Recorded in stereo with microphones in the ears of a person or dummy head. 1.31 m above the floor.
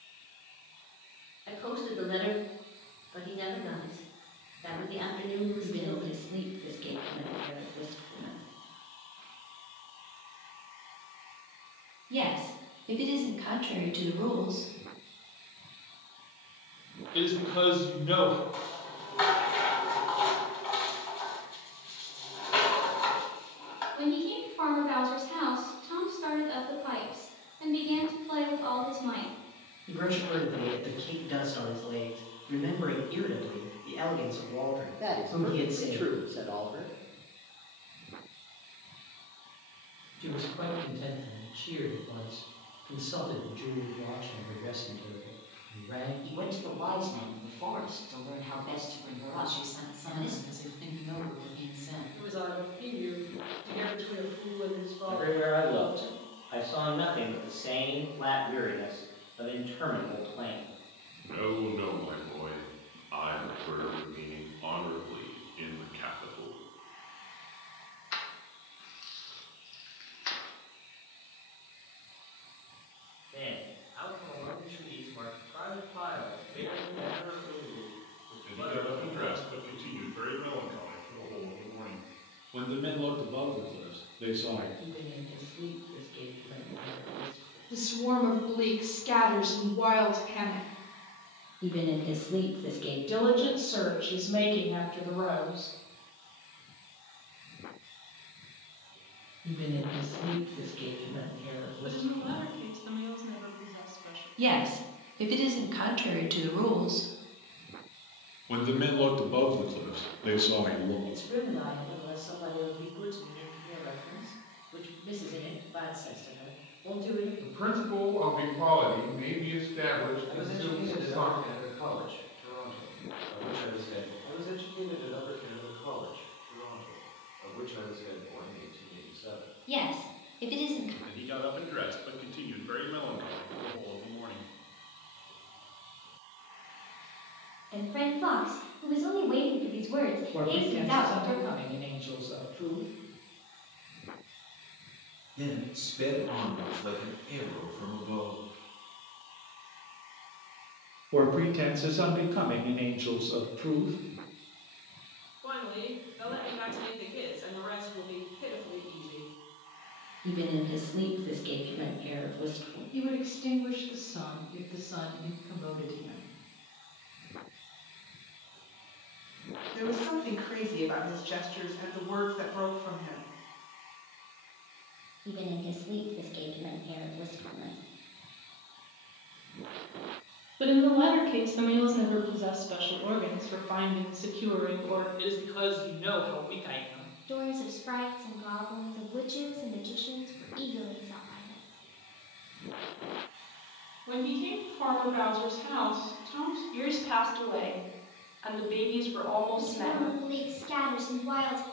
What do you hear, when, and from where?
1.5 s a woman speaking: 25° left (ahead or behind), 1.8 m
5.6 s a woman speaking: 65° right (ahead or behind), 0.7 m
12.1 s a woman speaking: 60° right (ahead or behind), 0.6 m
17.1 s a man speaking: 30° left (ahead or behind), 1.0 m
18.5 s a rattle: 20° left (ahead or behind), 1.4 m
23.9 s a woman speaking: 70° right (ahead or behind), 0.9 m
29.9 s a man speaking: 10° left (ahead or behind), 1.5 m
35.0 s a man speaking: 10° right (ahead or behind), 0.6 m
40.2 s a man speaking: 40° left (ahead or behind), 1.6 m
46.2 s a man speaking: 25° right (ahead or behind), 0.9 m
49.4 s a woman speaking: centre (ahead or behind), 1.6 m
52.1 s a woman speaking: 20° right (ahead or behind), 1.1 m
55.1 s a man speaking: 25° left (ahead or behind), 1.2 m
61.2 s a man speaking: 40° right (ahead or behind), 0.6 m
68.1 s keys jangling: 75° left (ahead or behind), 0.7 m
73.3 s a man speaking: centre (ahead or behind), 1.8 m
78.4 s a man speaking: 55° right (ahead or behind), 1.1 m
82.5 s a man speaking: 30° right (ahead or behind), 0.5 m
84.8 s a woman speaking: 25° right (ahead or behind), 1.2 m
87.7 s a woman speaking: 50° left (ahead or behind), 0.8 m
91.6 s a woman speaking: 5° left (ahead or behind), 0.9 m
93.1 s a woman speaking: 25° left (ahead or behind), 1.4 m
99.4 s a woman speaking: 40° right (ahead or behind), 1.4 m
101.8 s a woman speaking: 75° right (ahead or behind), 0.6 m
104.4 s a woman speaking: 70° right (ahead or behind), 0.6 m
108.5 s a man speaking: 45° left (ahead or behind), 0.6 m
111.1 s a woman speaking: 40° left (ahead or behind), 1.5 m
117.4 s a man speaking: 25° right (ahead or behind), 1.4 m
120.3 s a man speaking: 35° left (ahead or behind), 2.0 m
124.2 s a man speaking: 25° left (ahead or behind), 1.6 m
129.7 s a woman speaking: 45° left (ahead or behind), 0.8 m
131.1 s a man speaking: 65° left (ahead or behind), 0.7 m
137.7 s a woman speaking: centre (ahead or behind), 1.5 m
140.3 s a man speaking: 5° right (ahead or behind), 1.2 m
145.4 s a man speaking: 65° right (ahead or behind), 1.2 m
151.1 s a man speaking: 50° right (ahead or behind), 0.6 m
155.4 s a woman speaking: 65° left (ahead or behind), 1.2 m
160.2 s a woman speaking: 70° right (ahead or behind), 0.8 m
162.9 s a woman speaking: 65° left (ahead or behind), 1.4 m
169.7 s a woman speaking: 70° left (ahead or behind), 1.4 m
175.2 s a woman speaking: 20° right (ahead or behind), 0.6 m
180.6 s a woman speaking: 35° right (ahead or behind), 0.6 m
185.2 s a man speaking: 15° left (ahead or behind), 0.8 m
187.3 s a woman speaking: 25° left (ahead or behind), 0.6 m
194.1 s a woman speaking: 50° right (ahead or behind), 1.0 m
196.7 s a woman speaking: 10° left (ahead or behind), 1.0 m
199.6 s a woman speaking: 15° right (ahead or behind), 1.8 m